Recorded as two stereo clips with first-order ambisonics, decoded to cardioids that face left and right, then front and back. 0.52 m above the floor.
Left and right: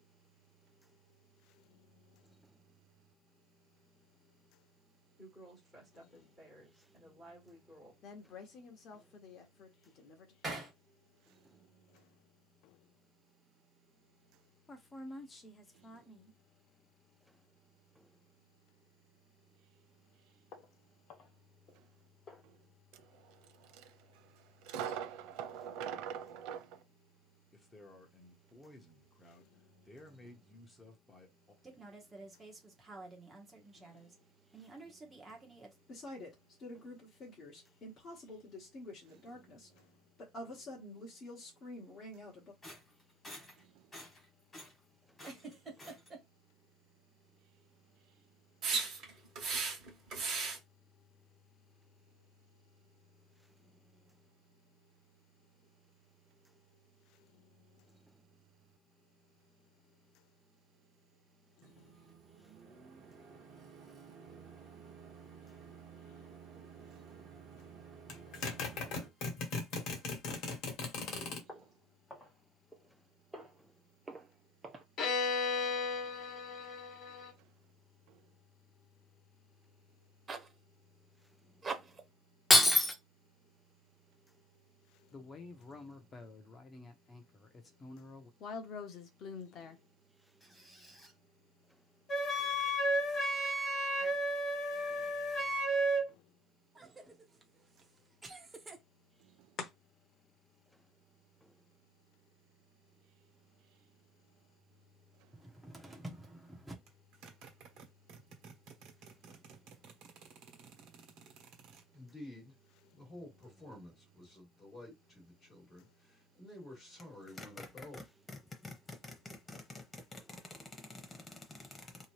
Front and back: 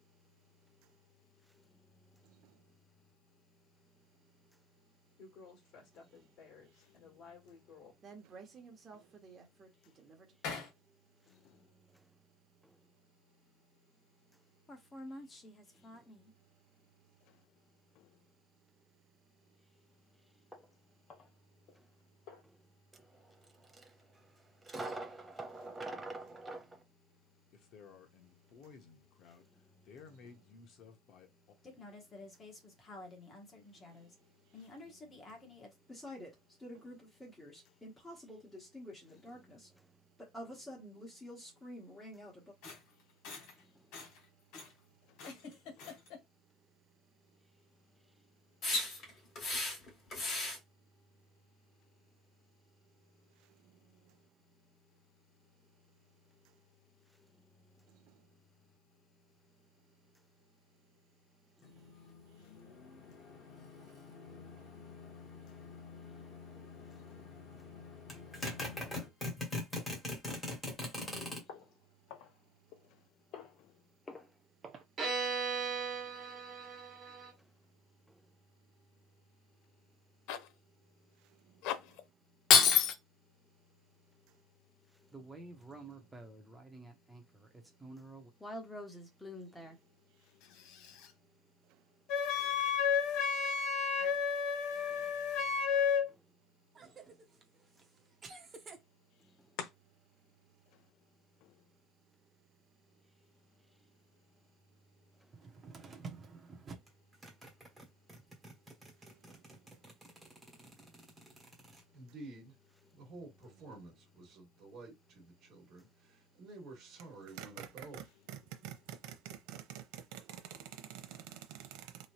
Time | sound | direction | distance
5.2 | a woman speaking | straight ahead | 1.8 m
8.0 | a woman speaking | 125° left | 1.1 m
10.4 | hammering | 20° right | 1.3 m
14.7 | a woman speaking | 40° left | 0.6 m
20.5 | footsteps | 80° left | 0.7 m
22.9 | a dropped coin | 100° right | 0.5 m
27.5 | a man speaking | 10° left | 0.9 m
31.6 | a woman speaking | 30° right | 1.1 m
35.9 | a woman speaking | 75° left | 1.3 m
42.6 | a rattle | 10° left | 1.9 m
45.2 | a giggle | 20° right | 1.5 m
48.6 | a splash | 50° right | 1.8 m
61.6 | a microwave | 40° right | 1.2 m
68.1 | a zipper | 75° left | 1.4 m
71.5 | footsteps | 5° left | 1.5 m
75.0 | a violin | 125° left | 1.9 m
80.3 | a zipper | 20° right | 0.5 m
82.5 | breaking glass | 10° left | 0.6 m
85.1 | a man speaking | 110° left | 0.7 m
88.4 | a woman speaking | 80° left | 0.8 m
90.4 | a squeak | straight ahead | 0.9 m
92.1 | a flute | 30° left | 1.2 m
96.8 | a cough | 150° right | 0.7 m
99.6 | chopping | 30° left | 0.6 m
105.3 | a cupboard door | 160° right | 0.7 m
106.9 | a zipper | 100° right | 1.2 m
111.9 | a man speaking | 155° left | 1.6 m
117.0 | a zipper | 165° left | 0.7 m